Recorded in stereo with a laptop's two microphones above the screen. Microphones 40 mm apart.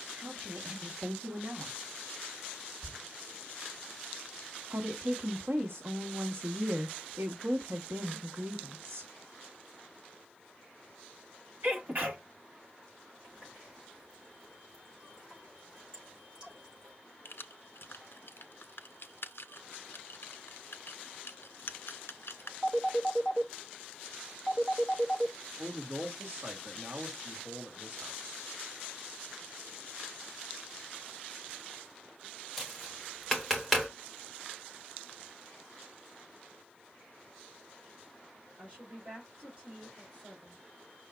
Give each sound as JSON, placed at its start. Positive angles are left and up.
{"t": 0.2, "sound": "a woman speaking", "side_deg": -60, "distance_m": 1.5}
{"t": 2.8, "sound": "a thud", "side_deg": -35, "distance_m": 0.7}
{"t": 4.7, "sound": "a woman speaking", "side_deg": -70, "distance_m": 1.2}
{"t": 11.6, "sound": "a sneeze", "side_deg": -50, "distance_m": 1.7}
{"t": 13.2, "sound": "a running tap", "side_deg": -20, "distance_m": 3.5}
{"t": 17.2, "sound": "keys jangling", "side_deg": 70, "distance_m": 0.5}
{"t": 22.6, "sound": "a phone ringing", "side_deg": 0, "distance_m": 1.0}
{"t": 25.6, "sound": "a man speaking", "side_deg": -45, "distance_m": 1.6}
{"t": 32.6, "sound": "tapping", "side_deg": 0, "distance_m": 1.2}
{"t": 38.6, "sound": "a woman speaking", "side_deg": -30, "distance_m": 3.0}